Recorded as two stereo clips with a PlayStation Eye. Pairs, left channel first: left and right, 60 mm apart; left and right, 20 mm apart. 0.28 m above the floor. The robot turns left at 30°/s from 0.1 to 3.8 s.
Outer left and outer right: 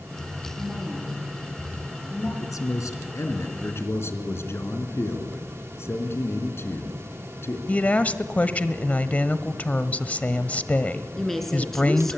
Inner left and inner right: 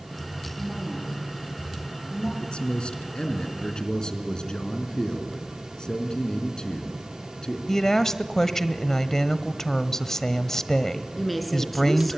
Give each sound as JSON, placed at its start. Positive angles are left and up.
{"t": 0.6, "sound": "a woman speaking", "side_deg": -30, "distance_m": 6.0}
{"t": 2.4, "sound": "a man speaking", "azimuth_deg": 90, "distance_m": 3.5}
{"t": 7.7, "sound": "a woman speaking", "side_deg": 25, "distance_m": 1.2}
{"t": 11.2, "sound": "a woman speaking", "side_deg": 5, "distance_m": 4.0}